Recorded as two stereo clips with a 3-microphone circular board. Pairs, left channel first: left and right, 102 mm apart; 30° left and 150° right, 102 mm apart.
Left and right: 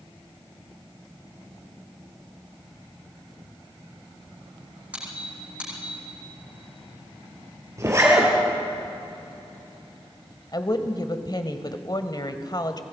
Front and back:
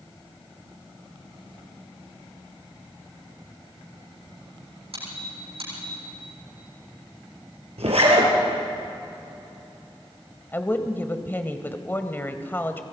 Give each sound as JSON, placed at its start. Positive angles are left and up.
{"t": 4.9, "sound": "a squeak", "azimuth_deg": -165, "distance_m": 10.0}
{"t": 7.8, "sound": "a zipper", "azimuth_deg": -150, "distance_m": 4.5}
{"t": 10.5, "sound": "a woman speaking", "azimuth_deg": 90, "distance_m": 1.3}